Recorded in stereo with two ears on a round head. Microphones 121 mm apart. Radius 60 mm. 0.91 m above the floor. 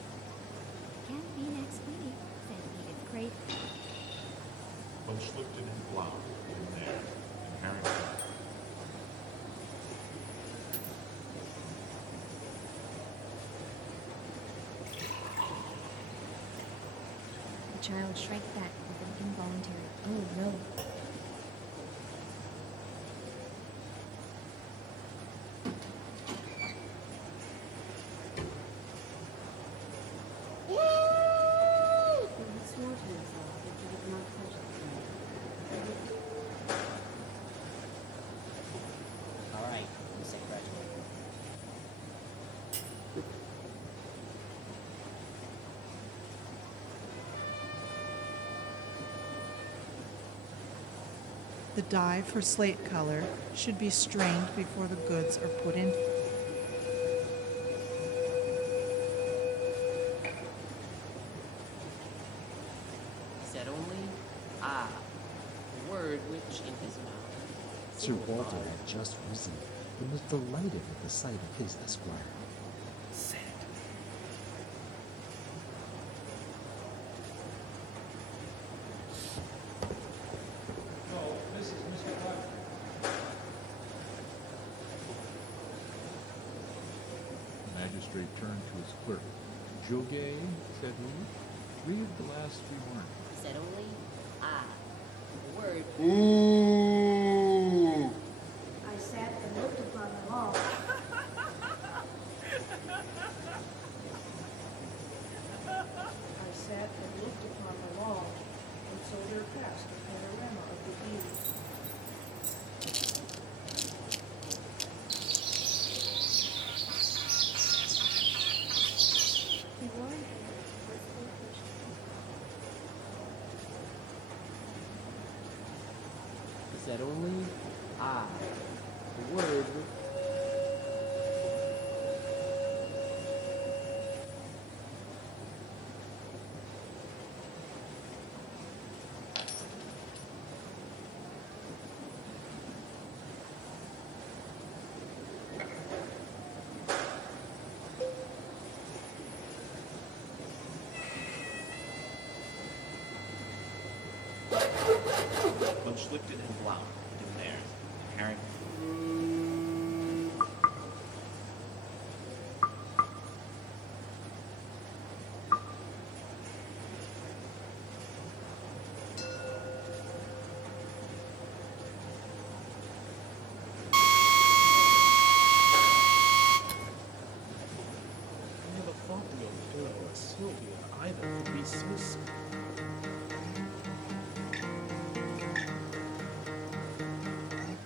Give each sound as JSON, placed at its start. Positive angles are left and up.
{"t": 0.9, "sound": "a woman speaking", "side_deg": 0, "distance_m": 1.0}
{"t": 3.5, "sound": "a dropped coin", "side_deg": 50, "distance_m": 10.0}
{"t": 5.0, "sound": "a man speaking", "side_deg": -45, "distance_m": 3.5}
{"t": 8.2, "sound": "a bicycle bell", "side_deg": 90, "distance_m": 8.0}
{"t": 10.7, "sound": "a dropped coin", "side_deg": -40, "distance_m": 2.0}
{"t": 14.9, "sound": "a splash", "side_deg": 80, "distance_m": 8.0}
{"t": 17.7, "sound": "a woman speaking", "side_deg": -45, "distance_m": 1.3}
{"t": 20.8, "sound": "a clunk", "side_deg": -20, "distance_m": 4.5}
{"t": 25.6, "sound": "a squeak", "side_deg": -35, "distance_m": 1.8}
{"t": 28.3, "sound": "a door slam", "side_deg": 75, "distance_m": 3.0}
{"t": 30.7, "sound": "a shout", "side_deg": -50, "distance_m": 0.7}
{"t": 32.4, "sound": "a woman speaking", "side_deg": -50, "distance_m": 2.0}
{"t": 36.0, "sound": "a cowbell", "side_deg": 65, "distance_m": 5.5}
{"t": 39.5, "sound": "a man speaking", "side_deg": 30, "distance_m": 1.4}
{"t": 42.7, "sound": "a clunk", "side_deg": -50, "distance_m": 5.5}
{"t": 47.0, "sound": "a trumpet", "side_deg": 75, "distance_m": 7.0}
{"t": 51.8, "sound": "a woman speaking", "side_deg": -65, "distance_m": 0.7}
{"t": 55.0, "sound": "a flute", "side_deg": 80, "distance_m": 6.0}
{"t": 60.2, "sound": "a gunshot", "side_deg": 80, "distance_m": 8.0}
{"t": 63.4, "sound": "a woman speaking", "side_deg": 0, "distance_m": 1.4}
{"t": 68.0, "sound": "a man speaking", "side_deg": 35, "distance_m": 0.7}
{"t": 73.1, "sound": "whispering", "side_deg": -50, "distance_m": 4.0}
{"t": 79.0, "sound": "footsteps", "side_deg": -45, "distance_m": 1.3}
{"t": 81.1, "sound": "a man speaking", "side_deg": 30, "distance_m": 5.5}
{"t": 87.7, "sound": "a man speaking", "side_deg": 30, "distance_m": 0.9}
{"t": 93.3, "sound": "a woman speaking", "side_deg": -45, "distance_m": 1.4}
{"t": 96.0, "sound": "a shout", "side_deg": 10, "distance_m": 0.7}
{"t": 98.8, "sound": "a woman speaking", "side_deg": 5, "distance_m": 8.0}
{"t": 100.7, "sound": "laughter", "side_deg": -15, "distance_m": 1.3}
{"t": 106.4, "sound": "a woman speaking", "side_deg": 45, "distance_m": 2.0}
{"t": 111.2, "sound": "keys jangling", "side_deg": -40, "distance_m": 9.0}
{"t": 112.8, "sound": "chewing", "side_deg": 5, "distance_m": 0.7}
{"t": 115.1, "sound": "a bird", "side_deg": -40, "distance_m": 0.5}
{"t": 119.8, "sound": "a woman speaking", "side_deg": -15, "distance_m": 1.7}
{"t": 126.7, "sound": "a woman speaking", "side_deg": 35, "distance_m": 0.7}
{"t": 129.9, "sound": "a flute", "side_deg": 45, "distance_m": 1.6}
{"t": 139.3, "sound": "a dropped coin", "side_deg": 40, "distance_m": 1.7}
{"t": 145.6, "sound": "a gunshot", "side_deg": -30, "distance_m": 5.0}
{"t": 148.0, "sound": "a cowbell", "side_deg": 15, "distance_m": 3.0}
{"t": 150.9, "sound": "a violin", "side_deg": 85, "distance_m": 3.5}
{"t": 154.5, "sound": "scissors", "side_deg": -35, "distance_m": 2.5}
{"t": 155.8, "sound": "a man speaking", "side_deg": -65, "distance_m": 2.5}
{"t": 158.5, "sound": "a phone buzzing", "side_deg": -25, "distance_m": 8.0}
{"t": 160.4, "sound": "knocking", "side_deg": 30, "distance_m": 0.6}
{"t": 169.2, "sound": "a bell", "side_deg": 70, "distance_m": 4.5}
{"t": 173.9, "sound": "a drill", "side_deg": -40, "distance_m": 2.0}
{"t": 176.7, "sound": "a camera shutter", "side_deg": -40, "distance_m": 5.0}
{"t": 178.6, "sound": "a man speaking", "side_deg": -45, "distance_m": 1.6}
{"t": 181.2, "sound": "a guitar", "side_deg": 5, "distance_m": 0.9}